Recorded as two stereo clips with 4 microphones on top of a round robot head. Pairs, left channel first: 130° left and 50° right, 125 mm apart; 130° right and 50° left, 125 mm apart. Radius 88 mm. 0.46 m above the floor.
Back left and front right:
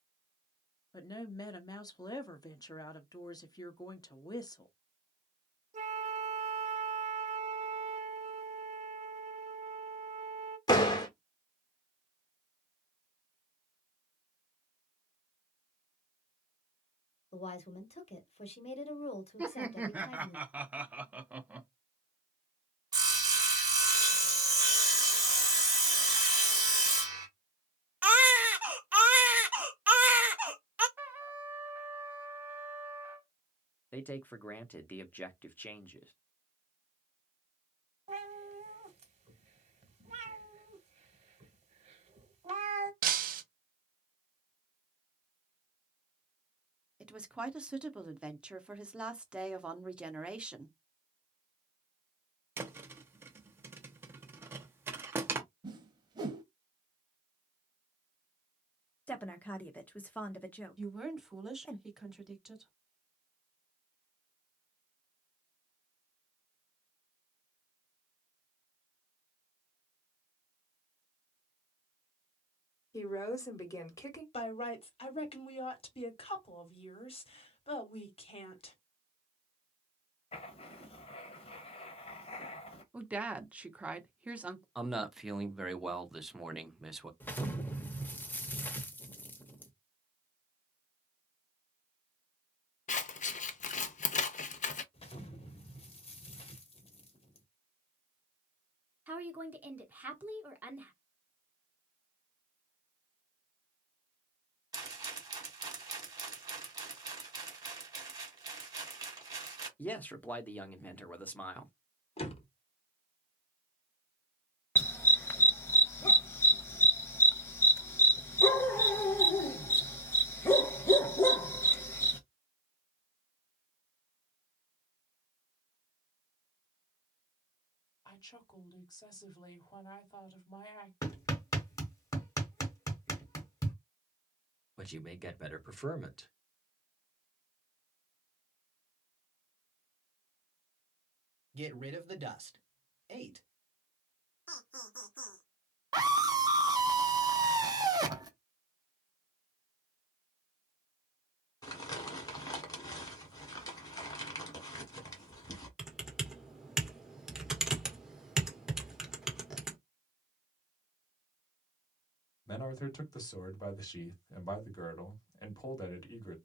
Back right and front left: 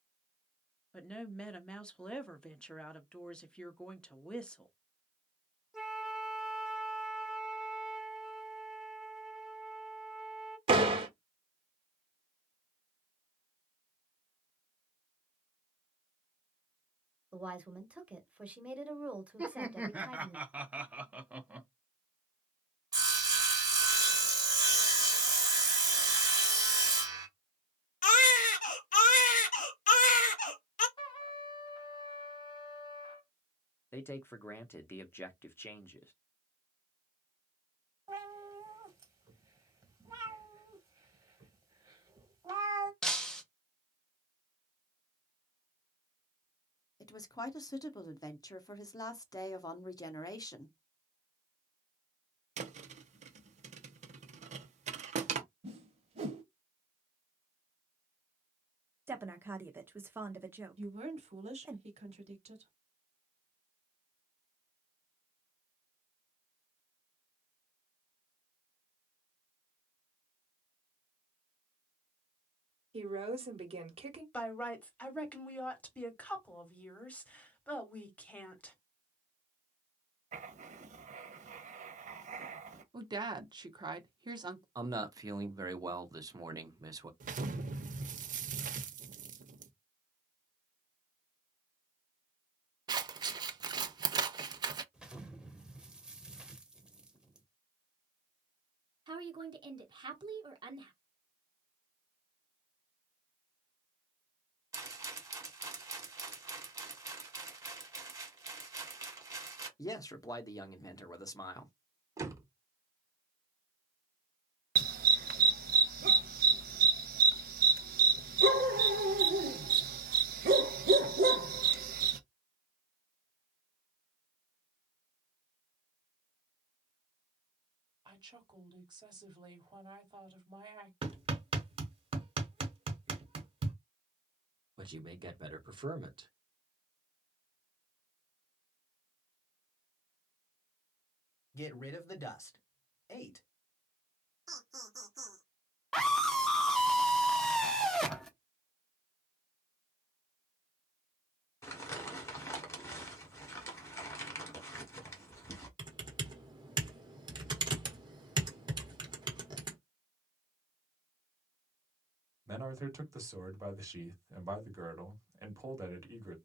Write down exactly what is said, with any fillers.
But no Meadow Mouse will ever venture out of doors if you're going to whistle. The wise woman took it, for she made it a rule to accept every compliment. They take for granted the objective changes. It was quite a suitable adventure for his last day of unregeneration. Stepan Arkadyevitch was fond of a joke. You weren't foolish, and he contradicted. He rose and began kicking. By rights, I reckon we ought to be a couple of years, but we can't. Oh, Dad, she cried. Here's Uncle. I'm not feeling very well this morning, Miss What. How are you going to end it, happily or unhappily? Yes, replied the young inventor with a smile. I chuckled excessively when I thought of my act. But you may get better preferment. Get rid of the dust. Eight. Then Arthur took the sword by the sheath and by the girdle, and pulled at it eagerly.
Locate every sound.
0.9 s a woman speaking: 155° left, 0.8 m
5.7 s a flute: 35° right, 0.6 m
10.7 s a door slam: 80° left, 1.3 m
17.3 s a woman speaking: 130° left, 1.1 m
19.4 s laughter: straight ahead, 0.7 m
22.9 s sawing: straight ahead, 1.5 m
28.0 s a baby crying: 130° right, 0.7 m
31.0 s a trumpet: 115° right, 1.2 m
33.9 s a man speaking: 175° right, 0.7 m
38.1 s a cat meowing: 15° right, 1.5 m
43.0 s breaking glass: 45° right, 0.6 m
47.0 s a woman speaking: 125° right, 0.8 m
52.6 s a thud: 20° left, 0.8 m
55.6 s a whoosh: 10° left, 0.7 m
59.1 s a woman speaking: 75° left, 0.8 m
60.8 s a woman speaking: 35° left, 1.3 m
72.9 s a woman speaking: 70° left, 1.4 m
74.3 s a woman speaking: 155° left, 1.3 m
80.3 s writing: 85° left, 0.7 m
82.9 s a woman speaking: 20° left, 0.9 m
84.8 s a man speaking: 30° left, 0.9 m
87.2 s an explosion: 55° left, 0.7 m
92.9 s scissors: 110° left, 0.6 m
94.9 s an explosion: 135° left, 1.2 m
99.1 s a woman speaking: 20° left, 1.2 m
104.7 s a rattle: 5° right, 1.9 m
109.8 s a man speaking: 165° right, 0.9 m
112.2 s a door slam: 110° left, 1.0 m
114.8 s a dog barking: 55° left, 0.6 m
128.1 s a woman speaking: 85° left, 1.7 m
131.0 s hammering: 75° left, 1.5 m
134.8 s a man speaking: 40° left, 1.2 m
141.5 s a man speaking: 65° right, 1.4 m
144.5 s laughter: 65° left, 1.4 m
145.9 s a scream: 45° right, 1.1 m
151.6 s crumpling: 175° left, 1.5 m
155.8 s typing on a keyboard: 30° left, 1.3 m
162.5 s a man speaking: 95° left, 1.6 m